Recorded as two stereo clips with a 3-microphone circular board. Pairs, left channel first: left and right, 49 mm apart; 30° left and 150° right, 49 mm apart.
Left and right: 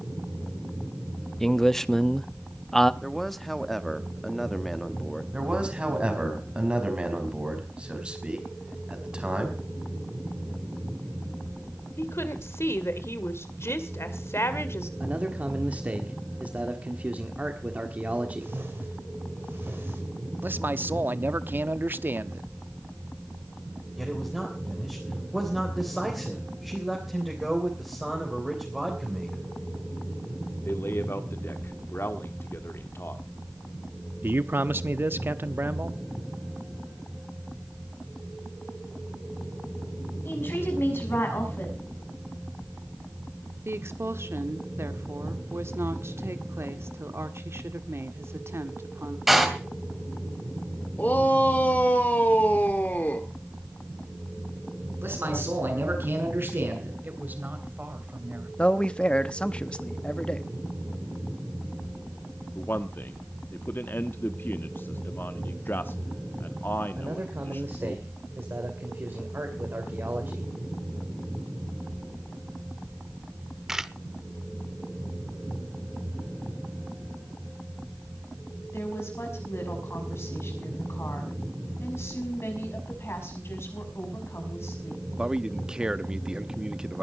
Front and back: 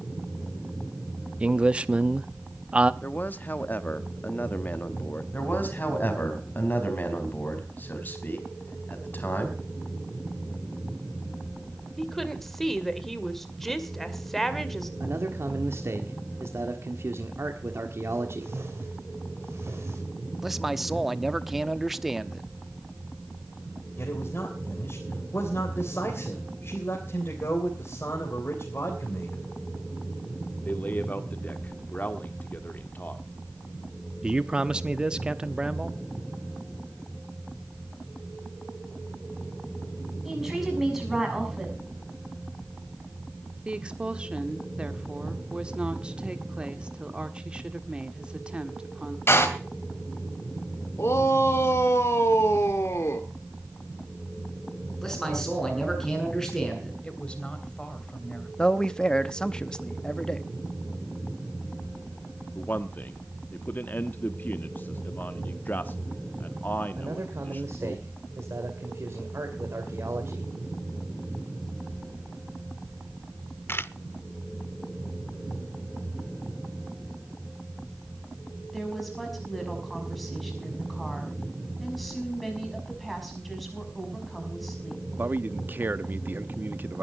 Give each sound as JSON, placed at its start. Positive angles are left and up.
{"t": 1.4, "sound": "a man speaking", "azimuth_deg": 165, "distance_m": 0.7}
{"t": 3.0, "sound": "a man speaking", "azimuth_deg": 5, "distance_m": 1.1}
{"t": 5.3, "sound": "a man speaking", "azimuth_deg": -25, "distance_m": 4.0}
{"t": 12.0, "sound": "a woman speaking", "azimuth_deg": 115, "distance_m": 2.0}
{"t": 15.0, "sound": "a man speaking", "azimuth_deg": -145, "distance_m": 1.6}
{"t": 18.4, "sound": "a whoosh", "azimuth_deg": -125, "distance_m": 3.5}
{"t": 20.4, "sound": "a man speaking", "azimuth_deg": -65, "distance_m": 0.8}
{"t": 24.0, "sound": "a man speaking", "azimuth_deg": -5, "distance_m": 3.5}
{"t": 30.6, "sound": "a man speaking", "azimuth_deg": 75, "distance_m": 1.9}
{"t": 34.2, "sound": "a man speaking", "azimuth_deg": -85, "distance_m": 0.8}
{"t": 40.2, "sound": "a woman speaking", "azimuth_deg": 125, "distance_m": 6.5}
{"t": 43.6, "sound": "a woman speaking", "azimuth_deg": -85, "distance_m": 1.7}
{"t": 49.3, "sound": "a door slam", "azimuth_deg": -5, "distance_m": 2.5}
{"t": 51.0, "sound": "a shout", "azimuth_deg": 40, "distance_m": 1.4}
{"t": 55.0, "sound": "a man speaking", "azimuth_deg": -50, "distance_m": 6.5}
{"t": 57.0, "sound": "a woman speaking", "azimuth_deg": -40, "distance_m": 3.0}
{"t": 58.6, "sound": "a man speaking", "azimuth_deg": 75, "distance_m": 0.8}
{"t": 62.5, "sound": "a man speaking", "azimuth_deg": 65, "distance_m": 0.8}
{"t": 67.0, "sound": "a man speaking", "azimuth_deg": -130, "distance_m": 2.5}
{"t": 73.7, "sound": "a camera shutter", "azimuth_deg": -10, "distance_m": 0.6}
{"t": 78.7, "sound": "a woman speaking", "azimuth_deg": 120, "distance_m": 5.5}
{"t": 85.2, "sound": "a man speaking", "azimuth_deg": -155, "distance_m": 0.6}